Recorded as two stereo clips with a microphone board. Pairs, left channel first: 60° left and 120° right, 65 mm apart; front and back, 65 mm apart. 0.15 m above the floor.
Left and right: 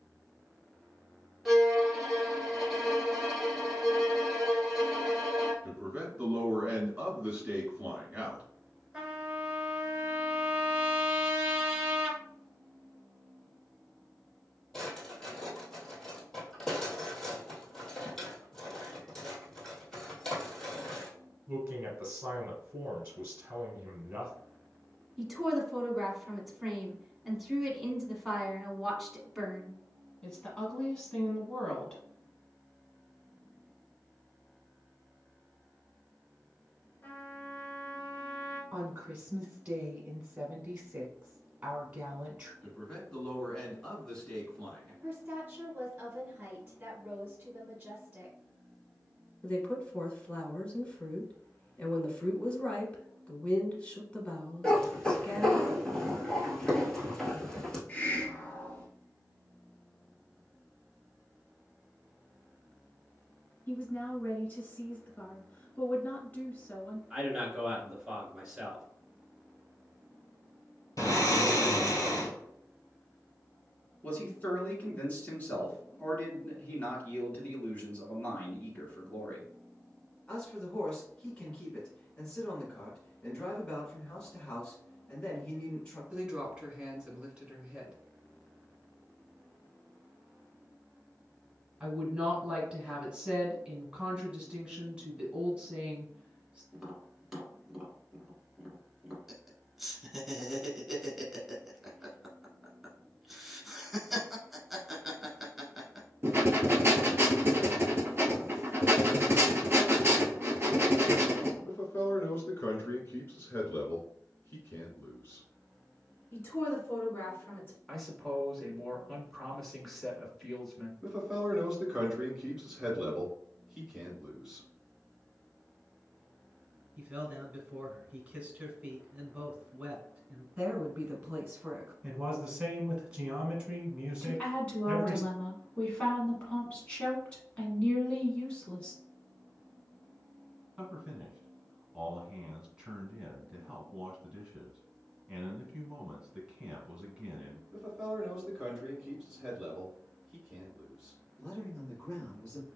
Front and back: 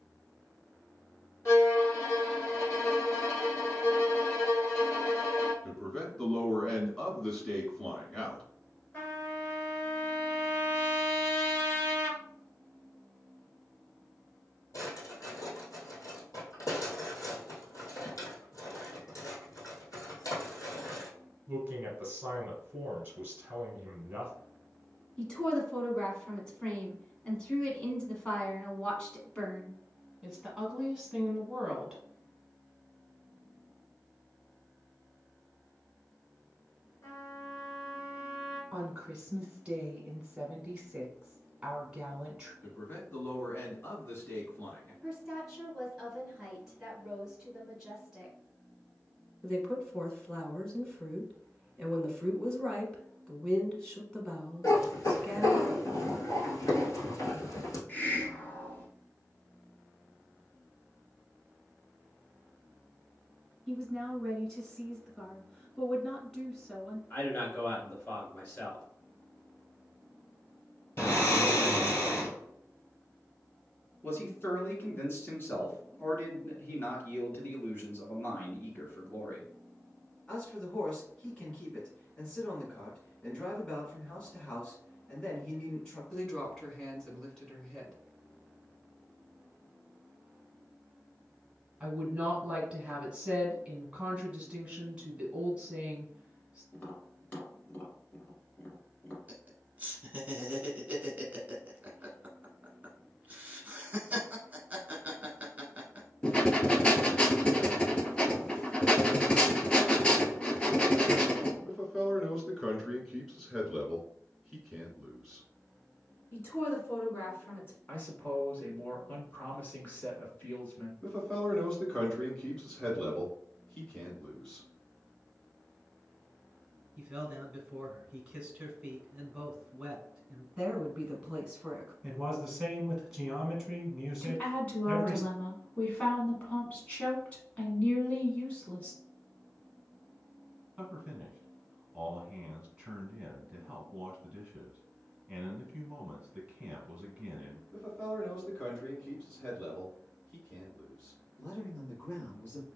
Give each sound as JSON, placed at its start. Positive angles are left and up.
{"t": 1.4, "sound": "a violin", "azimuth_deg": -30, "distance_m": 1.2}
{"t": 5.6, "sound": "a man speaking", "azimuth_deg": -65, "distance_m": 1.8}
{"t": 8.9, "sound": "a trumpet", "azimuth_deg": -50, "distance_m": 1.5}
{"t": 14.7, "sound": "a drawer", "azimuth_deg": -15, "distance_m": 1.5}
{"t": 21.5, "sound": "a man speaking", "azimuth_deg": -150, "distance_m": 1.2}
{"t": 25.2, "sound": "a woman speaking", "azimuth_deg": -40, "distance_m": 1.0}
{"t": 30.2, "sound": "a woman speaking", "azimuth_deg": 110, "distance_m": 1.2}
{"t": 37.0, "sound": "a trumpet", "azimuth_deg": 5, "distance_m": 1.9}
{"t": 38.7, "sound": "a woman speaking", "azimuth_deg": -130, "distance_m": 1.1}
{"t": 42.6, "sound": "a man speaking", "azimuth_deg": -10, "distance_m": 1.4}
{"t": 45.0, "sound": "a woman speaking", "azimuth_deg": -90, "distance_m": 1.6}
{"t": 49.4, "sound": "a woman speaking", "azimuth_deg": 60, "distance_m": 1.0}
{"t": 54.6, "sound": "a cat meowing", "azimuth_deg": -15, "distance_m": 1.1}
{"t": 57.9, "sound": "a hiss", "azimuth_deg": 25, "distance_m": 0.9}
{"t": 63.7, "sound": "a woman speaking", "azimuth_deg": 80, "distance_m": 1.2}
{"t": 67.1, "sound": "a man speaking", "azimuth_deg": -40, "distance_m": 1.8}
{"t": 71.0, "sound": "snoring", "azimuth_deg": 45, "distance_m": 1.4}
{"t": 74.0, "sound": "a man speaking", "azimuth_deg": 20, "distance_m": 1.4}
{"t": 80.3, "sound": "a man speaking", "azimuth_deg": 40, "distance_m": 1.3}
{"t": 86.1, "sound": "a woman speaking", "azimuth_deg": -70, "distance_m": 1.5}
{"t": 91.8, "sound": "a woman speaking", "azimuth_deg": -150, "distance_m": 1.5}
{"t": 96.7, "sound": "tapping", "azimuth_deg": -40, "distance_m": 1.6}
{"t": 99.3, "sound": "laughter", "azimuth_deg": 160, "distance_m": 1.2}
{"t": 106.2, "sound": "breathing", "azimuth_deg": -70, "distance_m": 0.7}
{"t": 111.6, "sound": "a man speaking", "azimuth_deg": 85, "distance_m": 1.5}
{"t": 116.3, "sound": "a woman speaking", "azimuth_deg": 30, "distance_m": 1.7}
{"t": 117.9, "sound": "a man speaking", "azimuth_deg": -25, "distance_m": 1.5}
{"t": 121.0, "sound": "a man speaking", "azimuth_deg": -55, "distance_m": 1.3}
{"t": 127.0, "sound": "a man speaking", "azimuth_deg": -135, "distance_m": 1.2}
{"t": 130.6, "sound": "a woman speaking", "azimuth_deg": -115, "distance_m": 1.6}
{"t": 132.0, "sound": "a man speaking", "azimuth_deg": -110, "distance_m": 1.3}
{"t": 134.2, "sound": "a woman speaking", "azimuth_deg": 25, "distance_m": 1.0}
{"t": 140.8, "sound": "a man speaking", "azimuth_deg": -155, "distance_m": 1.5}
{"t": 147.7, "sound": "a man speaking", "azimuth_deg": -50, "distance_m": 1.4}
{"t": 151.4, "sound": "a man speaking", "azimuth_deg": 15, "distance_m": 1.4}